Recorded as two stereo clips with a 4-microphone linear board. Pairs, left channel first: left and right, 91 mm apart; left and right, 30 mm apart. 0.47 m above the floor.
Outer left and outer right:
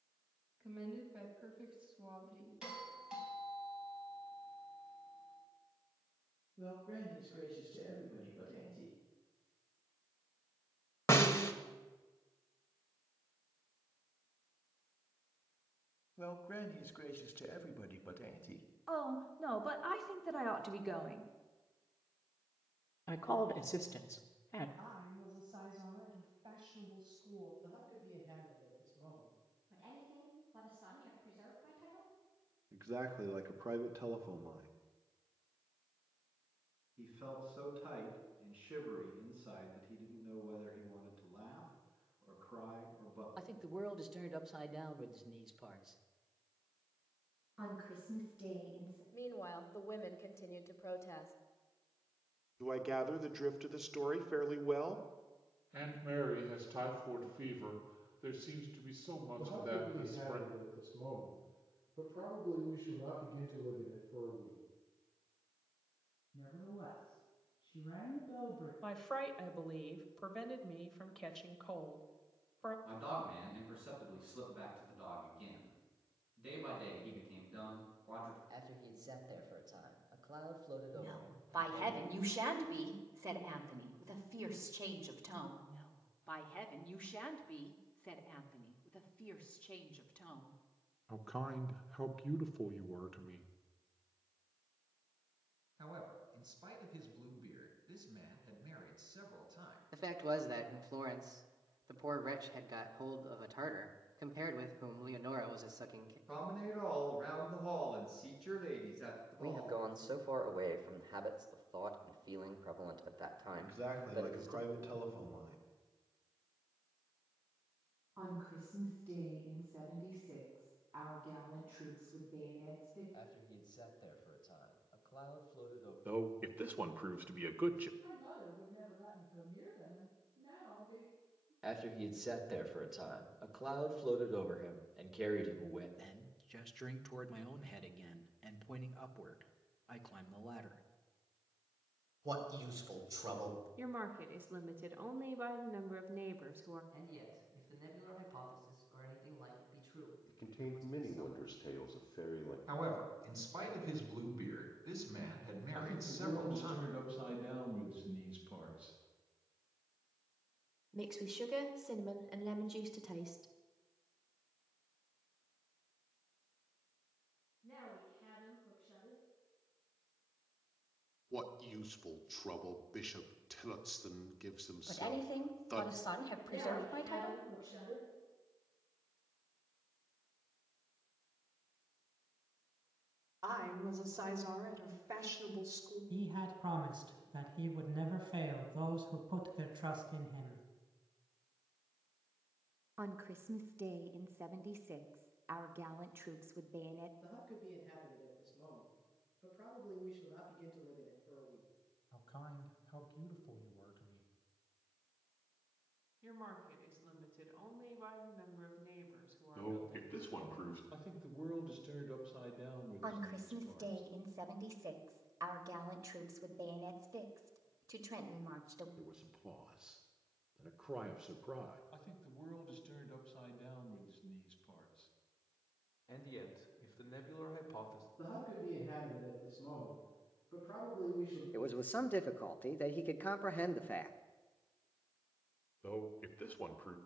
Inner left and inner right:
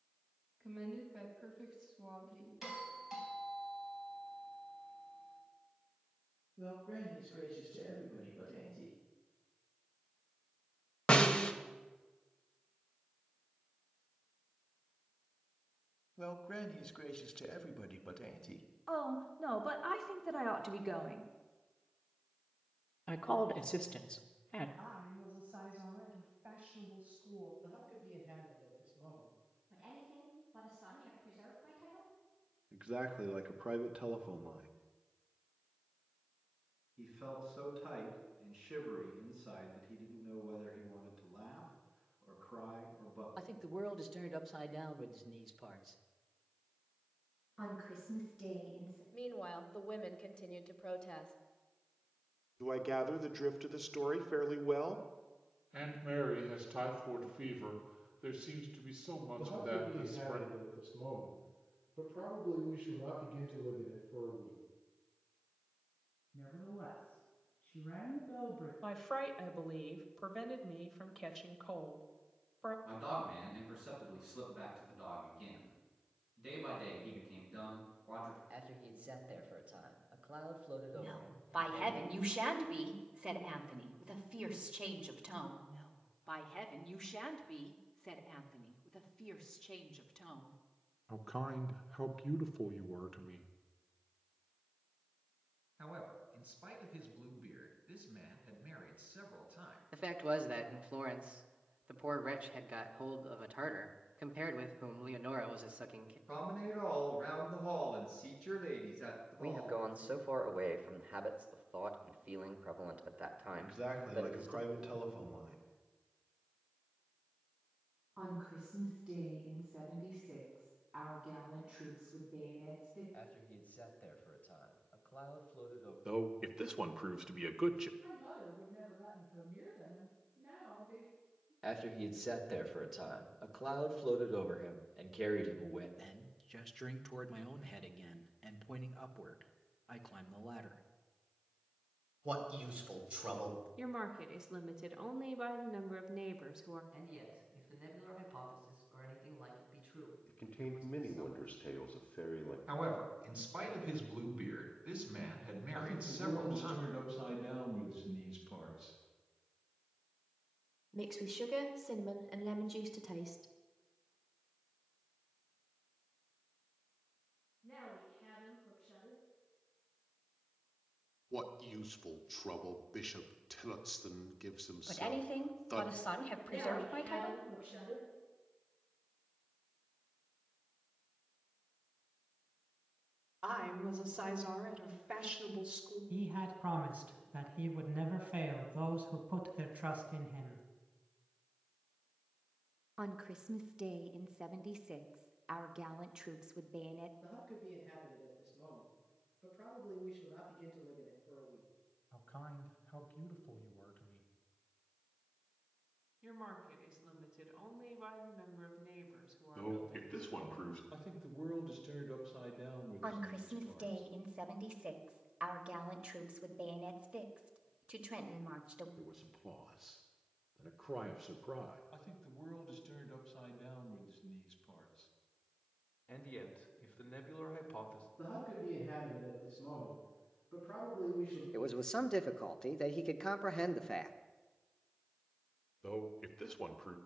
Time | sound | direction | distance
0.6 | a woman speaking | 15° right (ahead or behind) | 3.5 m
2.6 | a doorbell | 10° right (ahead or behind) | 4.5 m
6.6 | a man speaking | 5° right (ahead or behind) | 7.5 m
11.1 | a snare drum | 30° left (ahead or behind) | 1.1 m
16.2 | a man speaking | 20° left (ahead or behind) | 1.1 m
18.9 | a woman speaking | centre (ahead or behind) | 1.1 m
23.1 | a woman speaking | 30° left (ahead or behind) | 0.8 m
24.8 | a woman speaking | 55° right (ahead or behind) | 2.5 m
27.6 | a man speaking | 40° right (ahead or behind) | 8 m
29.7 | a woman speaking | 20° right (ahead or behind) | 4 m
32.7 | a man speaking | 30° right (ahead or behind) | 1.0 m
37.0 | a man speaking | 15° right (ahead or behind) | 5.5 m
43.4 | a man speaking | 5° right (ahead or behind) | 1.4 m
47.6 | a woman speaking | 15° right (ahead or behind) | 7.5 m
49.1 | a woman speaking | 30° left (ahead or behind) | 1.2 m
52.6 | a man speaking | 5° right (ahead or behind) | 1.1 m
55.7 | a man speaking | 25° right (ahead or behind) | 1.8 m
59.4 | a man speaking | 45° right (ahead or behind) | 8.5 m
66.3 | a woman speaking | 60° left (ahead or behind) | 3.5 m
68.8 | a woman speaking | 5° left (ahead or behind) | 1.7 m
72.8 | a man speaking | 15° right (ahead or behind) | 6.5 m
78.5 | a man speaking | 50° right (ahead or behind) | 1.8 m
80.9 | a woman speaking | 35° right (ahead or behind) | 1.9 m
85.6 | a woman speaking | 15° left (ahead or behind) | 1.4 m
91.1 | a man speaking | centre (ahead or behind) | 0.8 m
95.8 | a man speaking | 50° right (ahead or behind) | 3.5 m
99.9 | a man speaking | 45° right (ahead or behind) | 1.0 m
106.3 | a woman speaking | centre (ahead or behind) | 5.5 m
109.4 | a man speaking | 50° right (ahead or behind) | 1.4 m
113.6 | a man speaking | 30° right (ahead or behind) | 3 m
118.2 | a woman speaking | 25° right (ahead or behind) | 4.5 m
123.1 | a man speaking | 50° left (ahead or behind) | 2.5 m
126.0 | a man speaking | 20° right (ahead or behind) | 1.2 m
128.0 | a woman speaking | 55° right (ahead or behind) | 4 m
131.6 | a man speaking | 5° right (ahead or behind) | 1.9 m
136.0 | a man speaking | 5° left (ahead or behind) | 1.1 m
142.2 | a man speaking | 40° right (ahead or behind) | 2.5 m
143.8 | a woman speaking | 25° right (ahead or behind) | 1.0 m
146.9 | a man speaking | 45° right (ahead or behind) | 5 m
150.3 | a man speaking | 45° left (ahead or behind) | 1.2 m
152.7 | a man speaking | 40° right (ahead or behind) | 3.5 m
155.8 | a man speaking | 15° right (ahead or behind) | 3 m
160.9 | a woman speaking | 5° right (ahead or behind) | 1.2 m
167.6 | a woman speaking | 10° left (ahead or behind) | 4.5 m
171.3 | a man speaking | centre (ahead or behind) | 1.0 m
174.9 | a woman speaking | 45° left (ahead or behind) | 1.4 m
176.5 | a woman speaking | 45° right (ahead or behind) | 7.5 m
183.4 | a woman speaking | 35° right (ahead or behind) | 2 m
186.1 | a man speaking | 60° right (ahead or behind) | 2.5 m
193.0 | a woman speaking | 25° right (ahead or behind) | 0.8 m
197.2 | a man speaking | 5° right (ahead or behind) | 8 m
202.1 | a man speaking | 55° left (ahead or behind) | 2 m
206.2 | a woman speaking | 25° right (ahead or behind) | 3 m
209.6 | a man speaking | 25° left (ahead or behind) | 3 m
210.9 | a man speaking | 10° right (ahead or behind) | 2 m
213.0 | a woman speaking | 40° right (ahead or behind) | 1.7 m
219.0 | a man speaking | 10° right (ahead or behind) | 0.9 m
221.9 | a man speaking | 10° left (ahead or behind) | 2.5 m
226.1 | a man speaking | 40° left (ahead or behind) | 1.8 m
228.2 | a man speaking | 25° left (ahead or behind) | 4.5 m
231.5 | a man speaking | 20° left (ahead or behind) | 0.7 m
235.8 | a man speaking | 20° left (ahead or behind) | 1.1 m